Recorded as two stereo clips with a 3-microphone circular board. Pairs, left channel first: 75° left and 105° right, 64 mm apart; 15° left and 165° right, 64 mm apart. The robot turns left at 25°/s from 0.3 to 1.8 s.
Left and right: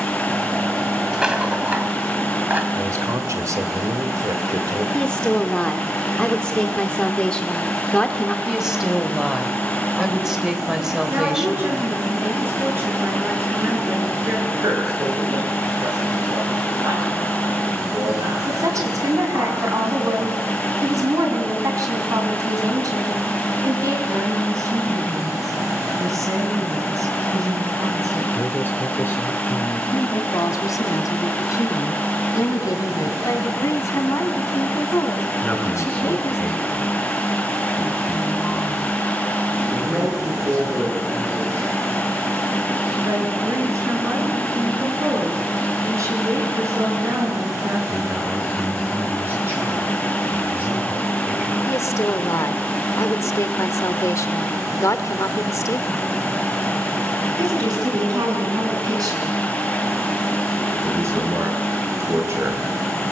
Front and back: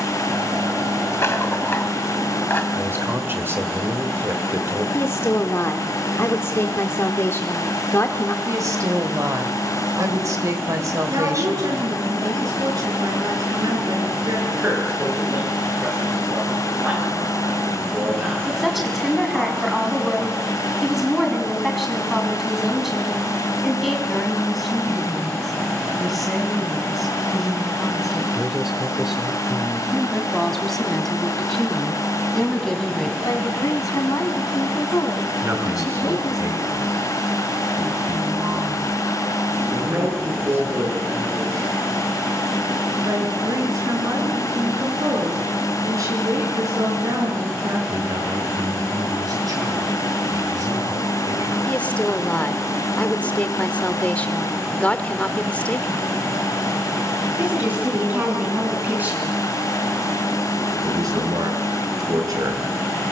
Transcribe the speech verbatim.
I was conscious of the little foot that told me. He is still alive. I would stake my salvation on it. God cannot... He is still alive. I would stake my salvation on it. With such a tender heart for all the world, he was more than an affectionate father to his own children, and gave her in his humanness, the same needs, his constant. Her falls were cemented with the kingdom, and were given great by degrees her mind became controlled. She told us that. By degrees her mind became controlled, and she laid herself down with Kathy. He is still alive. I would stake my salvation on it. God cannot be mistaken. Visitors to the Academy held a picture. It is the mark torture.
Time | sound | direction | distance
1.1 | a rattle | 25° right | 2.0 m
2.8 | a man speaking | 120° right | 2.5 m
4.9 | a woman speaking | 10° left | 1.6 m
8.4 | a woman speaking | 175° left | 3 m
11.1 | a woman speaking | 160° right | 8 m
14.5 | a man speaking | 110° right | 9 m
18.5 | a woman speaking | 75° right | 5 m
24.1 | a woman speaking | 75° right | 4.5 m
28.4 | a man speaking | 115° left | 1.8 m
29.9 | a woman speaking | 100° left | 3 m
33.2 | a woman speaking | 35° left | 3.5 m
35.4 | a man speaking | 160° left | 4.5 m
39.7 | a man speaking | 140° right | 9.5 m
43.0 | a woman speaking | 140° right | 7 m
47.9 | a man speaking | 165° right | 8.5 m
51.7 | a woman speaking | 75° left | 1.5 m
57.4 | a woman speaking | 105° right | 6.5 m
60.8 | a man speaking | 150° right | 6 m